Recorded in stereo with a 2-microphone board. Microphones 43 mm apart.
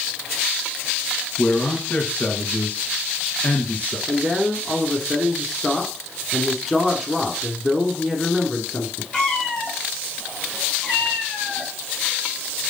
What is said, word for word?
Where aren't there savages? And he stopped. And then, all of a sudden, he stopped, and his jaw dropped, as though he had remembered something.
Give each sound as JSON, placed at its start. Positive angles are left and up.
{"t": 1.4, "sound": "a man speaking", "side_deg": 40, "distance_m": 1.9}
{"t": 4.1, "sound": "a man speaking", "side_deg": 5, "distance_m": 1.5}
{"t": 9.1, "sound": "a cat meowing", "side_deg": 25, "distance_m": 3.5}